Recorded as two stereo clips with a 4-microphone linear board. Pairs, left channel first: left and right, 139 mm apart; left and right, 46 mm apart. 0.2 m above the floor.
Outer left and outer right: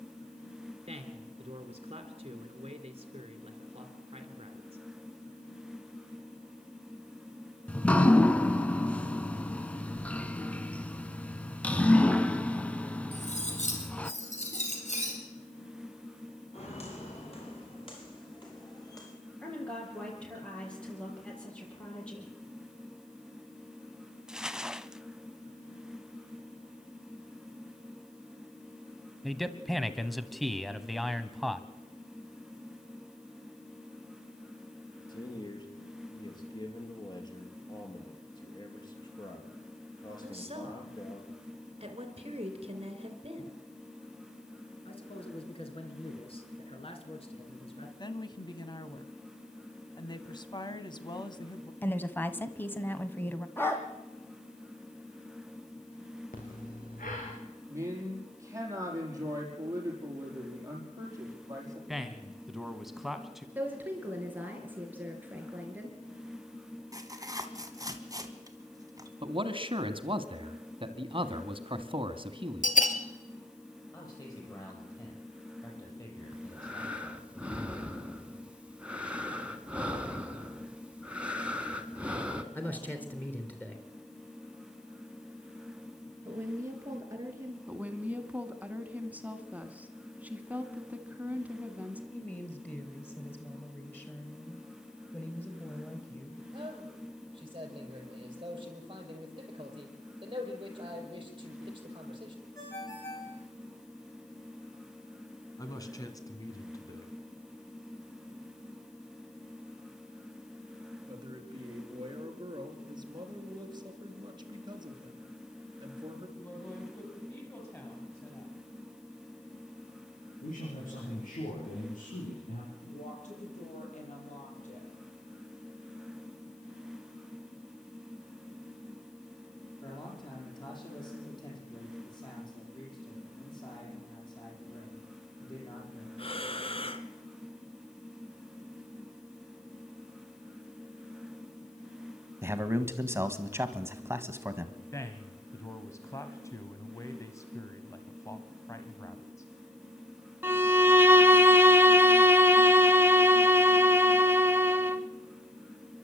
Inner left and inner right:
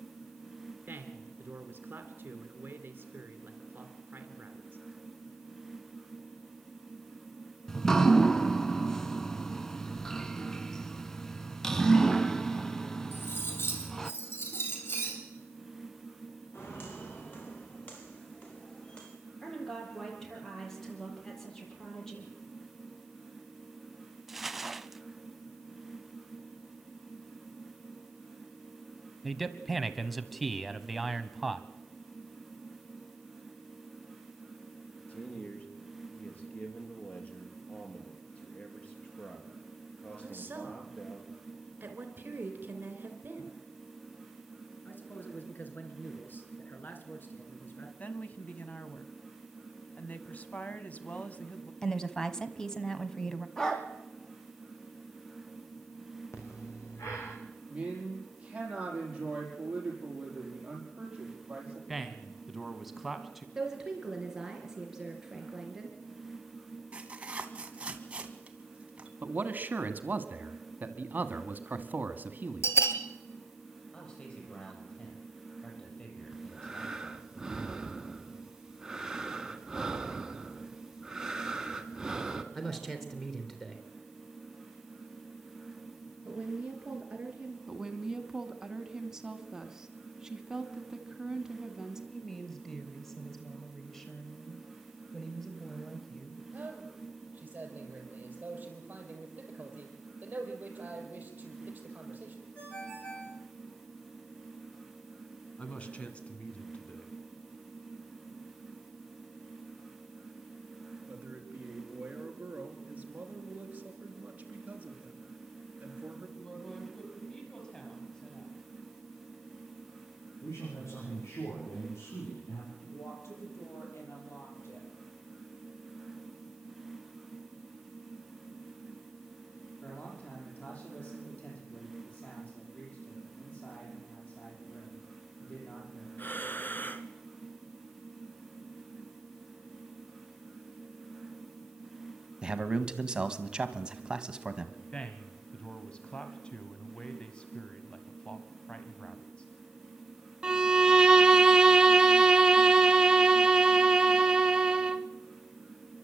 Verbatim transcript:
Then the door was clapped to, and away they scurried like a flock of frightened rabbits. Ermengarde wiped her eyes to look at such a prodigy. They dipped pannikins of tea out of the iron pot. For ten years, he has given the Ledger almost to every subscriber, costing so, five thousand. At what period can that have been? I suppose it was because Wendy knew this, that her last words to him was right. Then we can begin our work. And they perspired as well as the good work. And there's a five cent piece in that one for you to run. Men cannot enjoy political liberty unpurchased by the... Bang! The door was clapped to... There was a twinkle in his eye as he observed Frank Langdon. But what assurance was there that the other was Carthoris of Helios? I'm Stacy Brown, and hard to figure. I must chance to meet him today. But when Leopold uttered him, but when Leopold uttered himself thus, she felt that the current of events. He means dearly, said his mother reassuringly, when he was a boy like you. Oh, she said lingeringly, as though she was finding with difficulty the note in which I wished to pitch the conversation. I must chance to meet him today. Whether it be a boy or a girl, his mother will have suffered much because of him. And for her, you are going to put the Eagle Town, said I. We shall have something sure when you see it now. Walk to the door and unlock it. For a long time, Natasha listened attentively to the sounds that reached her inside and outside the room, and did not hear them. They have a room to themselves, and the chaplains have classes for them. Bang! The door was clapped to, and away they scurried like a flock of frightened rabbits.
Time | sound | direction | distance
0.9 | a man speaking | 45° right (ahead or behind) | 3 m
7.7 | dripping | 10° left (ahead or behind) | 0.9 m
13.1 | cutlery clinking | 55° left (ahead or behind) | 4.5 m
16.5 | footsteps | 50° left (ahead or behind) | 7.5 m
19.4 | a woman speaking | 10° left (ahead or behind) | 7 m
24.3 | crumpling | 5° right (ahead or behind) | 0.7 m
29.2 | a man speaking | centre (ahead or behind) | 1.2 m
35.0 | a man speaking | 30° left (ahead or behind) | 3.5 m
40.2 | a woman speaking | 45° right (ahead or behind) | 3.5 m
44.9 | a man speaking | 40° left (ahead or behind) | 3 m
48.0 | a woman speaking | 30° left (ahead or behind) | 1.4 m
51.8 | a woman speaking | 15° left (ahead or behind) | 1.3 m
53.6 | a dog barking | 15° left (ahead or behind) | 2.5 m
56.3 | breathing | 80° left | 5 m
57.7 | a man speaking | 20° right (ahead or behind) | 6 m
61.9 | a man speaking | centre (ahead or behind) | 1.5 m
63.5 | a woman speaking | 15° right (ahead or behind) | 3.5 m
66.9 | tearing paper | 25° right (ahead or behind) | 1.9 m
69.2 | a man speaking | 40° right (ahead or behind) | 1.5 m
72.6 | a bell | 65° left (ahead or behind) | 1.8 m
73.9 | a man speaking | 25° left (ahead or behind) | 7.5 m
76.3 | breathing | 10° right (ahead or behind) | 1.7 m
82.5 | a man speaking | 10° left (ahead or behind) | 3.5 m
86.2 | a woman speaking | 20° right (ahead or behind) | 3.5 m
87.7 | a woman speaking | 10° right (ahead or behind) | 1.7 m
92.1 | a woman speaking | 10° left (ahead or behind) | 4 m
96.5 | a man speaking | 35° right (ahead or behind) | 5.5 m
102.5 | a ringtone | 25° left (ahead or behind) | 8.5 m
105.6 | a man speaking | 25° left (ahead or behind) | 2.5 m
111.1 | a man speaking | 30° right (ahead or behind) | 3 m
116.4 | a woman speaking | 20° left (ahead or behind) | 5.5 m
120.4 | a man speaking | 75° left (ahead or behind) | 7.5 m
122.8 | a woman speaking | 60° left (ahead or behind) | 7 m
129.8 | a man speaking | 35° left (ahead or behind) | 6.5 m
136.2 | breathing | 40° left (ahead or behind) | 1.2 m
142.4 | a man speaking | 20° right (ahead or behind) | 1.4 m
144.9 | a man speaking | 20° left (ahead or behind) | 1.3 m
150.4 | a violin | 15° right (ahead or behind) | 0.9 m